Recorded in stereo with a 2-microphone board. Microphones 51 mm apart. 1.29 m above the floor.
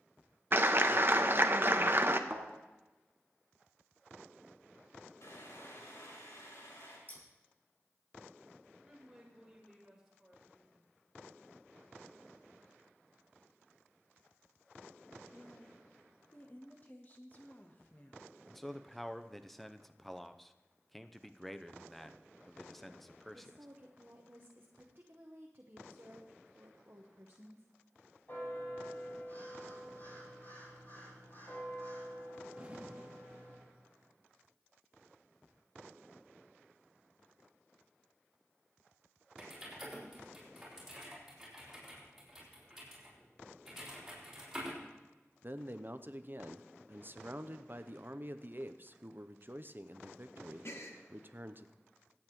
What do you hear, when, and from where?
0.5 s a clap: 45° right (ahead or behind), 0.8 m
2.3 s a thud: 55° right (ahead or behind), 1.9 m
5.2 s sawing: 85° left, 6 m
7.1 s scissors: 40° left (ahead or behind), 2.5 m
8.8 s a woman speaking: 5° right (ahead or behind), 4 m
15.3 s a woman speaking: 30° left (ahead or behind), 1.0 m
18.5 s a man speaking: 5° left (ahead or behind), 0.6 m
23.3 s a woman speaking: 45° right (ahead or behind), 1.1 m
28.3 s a bell: 40° left (ahead or behind), 7.5 m
32.6 s an explosion: 25° right (ahead or behind), 1.3 m
39.4 s typing on a keyboard: 10° right (ahead or behind), 5.5 m
45.4 s a man speaking: 45° right (ahead or behind), 0.6 m
50.6 s a gasp: 65° left (ahead or behind), 1.4 m